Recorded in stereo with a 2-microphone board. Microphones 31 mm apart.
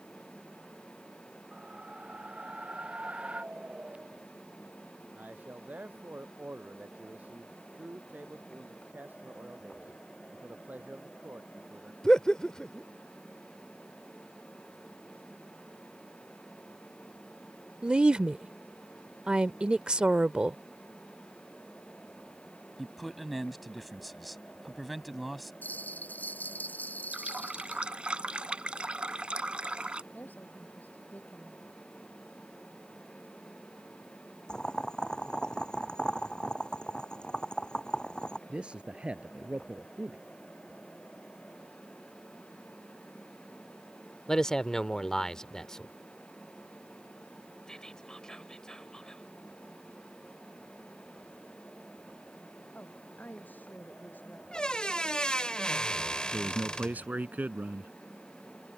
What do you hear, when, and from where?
1.5 s a whoosh: 40° right (ahead or behind)
5.2 s a man speaking: 75° right (ahead or behind)
12.0 s laughter: 25° left (ahead or behind)
17.8 s a woman speaking: 30° right (ahead or behind)
22.8 s a man speaking: centre (ahead or behind)
25.6 s a bell: 65° left (ahead or behind)
27.1 s a running tap: 40° right (ahead or behind)
30.1 s a woman speaking: 65° left (ahead or behind)
34.5 s boiling: 30° left (ahead or behind)
38.5 s a man speaking: 35° right (ahead or behind)
44.3 s a man speaking: 20° left (ahead or behind)
47.7 s whispering: 25° left (ahead or behind)
52.8 s a woman speaking: 70° left (ahead or behind)
54.5 s a squeak: 35° left (ahead or behind)
56.3 s a man speaking: 65° right (ahead or behind)